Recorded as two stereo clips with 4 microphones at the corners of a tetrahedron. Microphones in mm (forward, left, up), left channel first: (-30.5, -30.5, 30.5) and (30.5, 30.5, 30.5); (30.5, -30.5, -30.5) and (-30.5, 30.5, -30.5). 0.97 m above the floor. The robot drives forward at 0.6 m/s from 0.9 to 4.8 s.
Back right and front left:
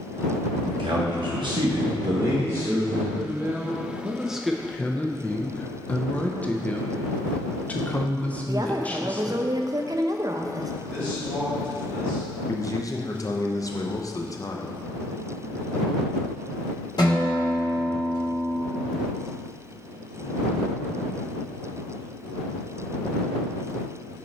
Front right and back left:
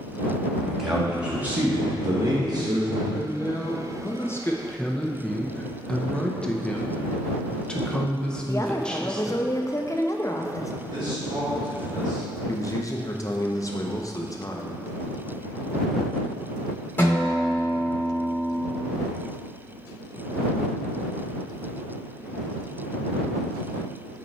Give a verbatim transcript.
Count, excuse me, the maid servant. Now, let us get pen and ink and write to him to come this The other fellow was only a clerk in another office. This small difference. He was using her tongue in this way most of the time.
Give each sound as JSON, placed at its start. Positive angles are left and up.
{"t": 0.6, "sound": "a man speaking", "azimuth_deg": 50, "distance_m": 1.3}
{"t": 3.1, "sound": "a woman speaking", "azimuth_deg": -10, "distance_m": 1.1}
{"t": 8.5, "sound": "a woman speaking", "azimuth_deg": 5, "distance_m": 0.6}
{"t": 10.9, "sound": "a man speaking", "azimuth_deg": 150, "distance_m": 1.6}
{"t": 12.5, "sound": "a man speaking", "azimuth_deg": -90, "distance_m": 0.6}
{"t": 17.0, "sound": "a guitar", "azimuth_deg": -115, "distance_m": 2.0}